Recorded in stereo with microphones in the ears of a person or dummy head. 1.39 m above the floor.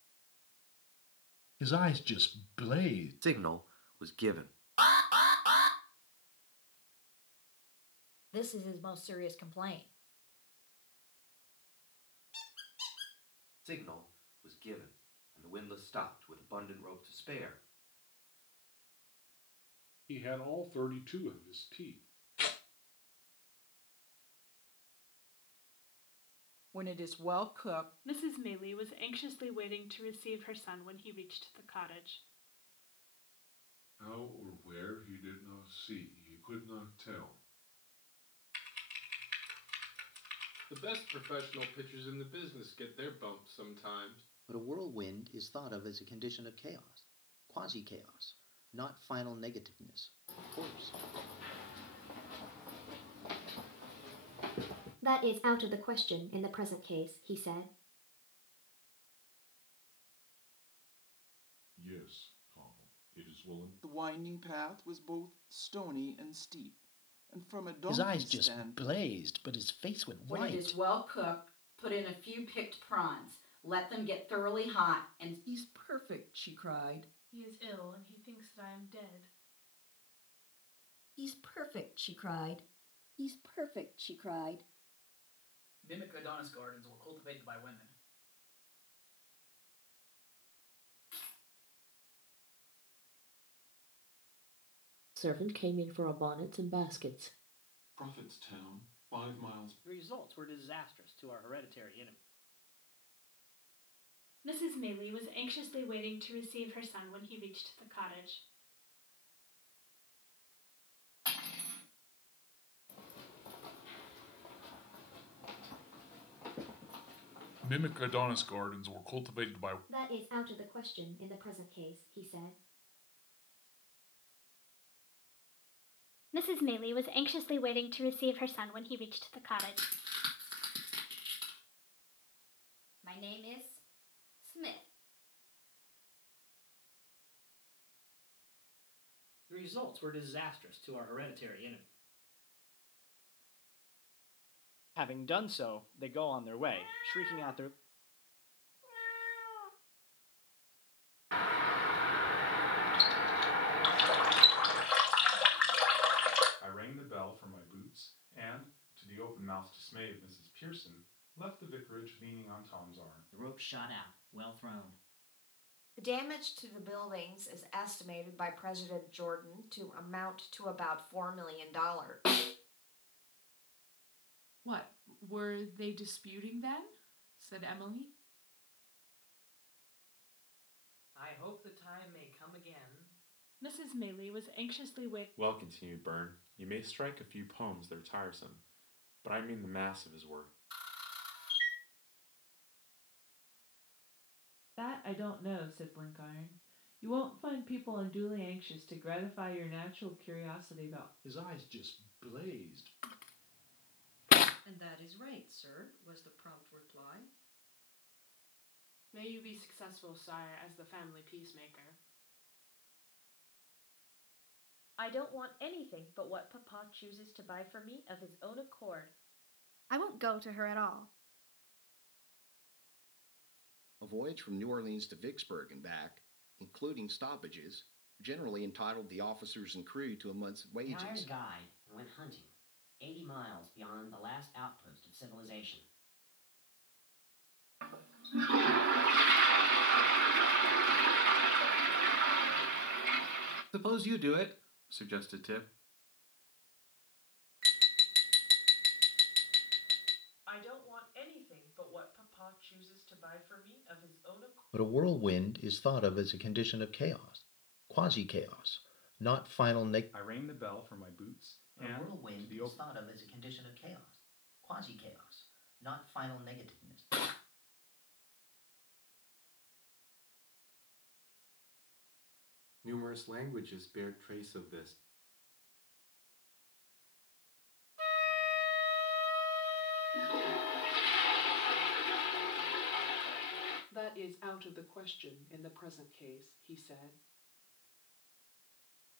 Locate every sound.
1.6 s a man speaking: 70° left (ahead or behind), 0.8 m
3.2 s a man speaking: 85° right, 0.5 m
4.8 s an alarm: 35° right (ahead or behind), 0.9 m
8.3 s a woman speaking: 55° left (ahead or behind), 1.0 m
12.3 s a squeak: 15° right (ahead or behind), 5.5 m
13.7 s a man speaking: 20° right (ahead or behind), 3 m
20.1 s a man speaking: 45° left (ahead or behind), 2.5 m
22.4 s tearing paper: 45° left (ahead or behind), 1.0 m
26.7 s a woman speaking: 20° right (ahead or behind), 0.6 m
28.1 s a woman speaking: 40° left (ahead or behind), 1.0 m
34.0 s a man speaking: 5° right (ahead or behind), 3.5 m
38.5 s typing on a keyboard: 50° right (ahead or behind), 1.7 m
40.7 s a man speaking: 30° right (ahead or behind), 3 m
44.5 s a man speaking: 15° right (ahead or behind), 0.6 m
50.3 s footsteps: 15° left (ahead or behind), 2.5 m; by 54.9 s 45° right (ahead or behind), 3.5 m
55.0 s a woman speaking: 80° right, 0.9 m
61.8 s a man speaking: 80° right, 1.2 m
63.8 s a woman speaking: 15° right (ahead or behind), 0.6 m
67.9 s a man speaking: 30° left (ahead or behind), 0.7 m
70.3 s a woman speaking: centre (ahead or behind), 4 m
75.5 s a woman speaking: 70° right (ahead or behind), 1.0 m
77.3 s a woman speaking: 15° right (ahead or behind), 3.5 m
81.2 s a woman speaking: 10° left (ahead or behind), 1.0 m
83.2 s a woman speaking: 10° right (ahead or behind), 0.6 m
85.8 s a man speaking: 20° right (ahead or behind), 4.5 m
91.1 s a dropped coin: 35° left (ahead or behind), 4 m
95.2 s a woman speaking: 50° right (ahead or behind), 0.7 m
98.0 s a man speaking: 45° right (ahead or behind), 3.5 m
99.8 s a man speaking: 20° left (ahead or behind), 1.2 m
104.4 s a woman speaking: 45° right (ahead or behind), 3 m
111.2 s cutlery clinking: 30° right (ahead or behind), 4 m
112.9 s footsteps: 25° left (ahead or behind), 1.9 m; by 118.5 s 30° right (ahead or behind), 4 m
117.6 s a man speaking: 10° left (ahead or behind), 0.9 m
119.9 s a woman speaking: 80° right, 1.3 m
126.3 s a woman speaking: 10° left (ahead or behind), 0.9 m
129.6 s a crack: 30° right (ahead or behind), 1.8 m
133.0 s a woman speaking: 30° right (ahead or behind), 3 m
139.5 s a man speaking: 60° right (ahead or behind), 2.0 m
145.0 s a man speaking: 25° left (ahead or behind), 0.6 m
146.7 s a cat meowing: 25° left (ahead or behind), 1.3 m
151.3 s a doorbell: 60° right (ahead or behind), 1.6 m
153.8 s a running tap: 5° right (ahead or behind), 1.3 m
156.6 s a man speaking: 25° left (ahead or behind), 3.5 m
163.3 s a man speaking: 75° right (ahead or behind), 2 m
166.0 s a woman speaking: 5° right (ahead or behind), 2.0 m
172.2 s a snare drum: 5° left (ahead or behind), 2 m
174.7 s a woman speaking: 80° right, 1.3 m
181.2 s a man speaking: 20° right (ahead or behind), 4 m
183.6 s a woman speaking: 30° right (ahead or behind), 0.9 m
185.4 s a man speaking: 40° right (ahead or behind), 1.0 m
190.7 s a camera shutter: 30° right (ahead or behind), 4 m
194.8 s a woman speaking: 10° right (ahead or behind), 1.1 m
201.2 s a man speaking: 30° right (ahead or behind), 1.5 m
203.0 s crushing: 40° left (ahead or behind), 0.6 m
204.7 s a woman speaking: 65° right (ahead or behind), 2.5 m
209.1 s a woman speaking: 5° left (ahead or behind), 2.5 m
215.0 s a woman speaking: 15° left (ahead or behind), 1.1 m
219.9 s a woman speaking: 60° right (ahead or behind), 0.5 m
224.0 s a man speaking: 55° right (ahead or behind), 0.5 m
230.8 s a man speaking: 10° left (ahead or behind), 4.5 m
237.8 s a toilet flushing: 65° right (ahead or behind), 0.6 m
243.7 s a man speaking: 60° right (ahead or behind), 0.8 m
247.6 s tapping: 65° right (ahead or behind), 1.2 m
250.5 s a woman speaking: 15° right (ahead or behind), 5.5 m
254.7 s a man speaking: 60° left (ahead or behind), 0.6 m
260.1 s a man speaking: 10° left (ahead or behind), 0.8 m
261.8 s a man speaking: 15° right (ahead or behind), 5.5 m
267.1 s crushing: 20° left (ahead or behind), 3 m
272.8 s a man speaking: 70° right (ahead or behind), 1.6 m
278.0 s a flute: 60° right (ahead or behind), 2.5 m
280.1 s a toilet flushing: 25° left (ahead or behind), 1.3 m
283.9 s a woman speaking: centre (ahead or behind), 2.5 m